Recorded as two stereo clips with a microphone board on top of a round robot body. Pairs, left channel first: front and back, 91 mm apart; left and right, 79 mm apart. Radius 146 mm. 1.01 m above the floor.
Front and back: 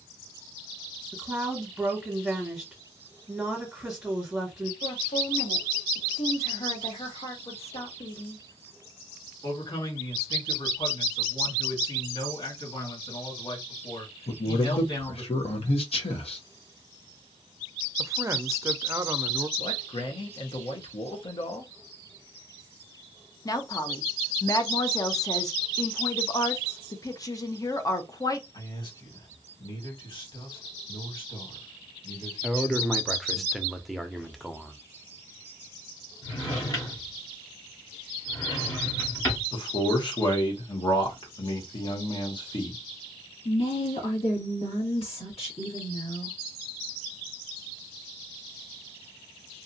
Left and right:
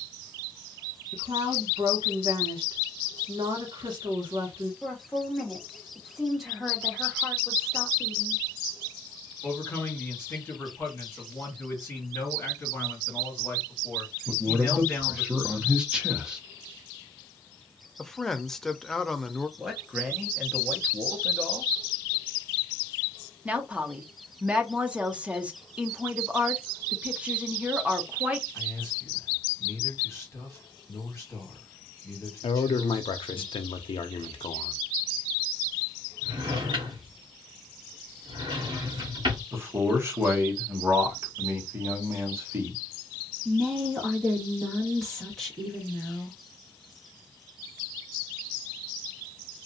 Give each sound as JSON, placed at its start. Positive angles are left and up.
{"t": 1.1, "sound": "a woman speaking", "azimuth_deg": -100, "distance_m": 1.2}
{"t": 4.8, "sound": "a woman speaking", "azimuth_deg": 0, "distance_m": 1.6}
{"t": 9.4, "sound": "a man speaking", "azimuth_deg": 35, "distance_m": 1.9}
{"t": 14.3, "sound": "a man speaking", "azimuth_deg": -10, "distance_m": 1.0}
{"t": 18.0, "sound": "a man speaking", "azimuth_deg": 170, "distance_m": 0.6}
{"t": 19.6, "sound": "a man speaking", "azimuth_deg": -5, "distance_m": 0.9}
{"t": 23.4, "sound": "a woman speaking", "azimuth_deg": -25, "distance_m": 0.8}
{"t": 28.5, "sound": "a man speaking", "azimuth_deg": 35, "distance_m": 1.7}
{"t": 32.4, "sound": "a man speaking", "azimuth_deg": 90, "distance_m": 0.6}
{"t": 36.2, "sound": "a drawer", "azimuth_deg": -55, "distance_m": 1.2}
{"t": 39.5, "sound": "a man speaking", "azimuth_deg": -30, "distance_m": 1.3}
{"t": 43.5, "sound": "a woman speaking", "azimuth_deg": 5, "distance_m": 1.8}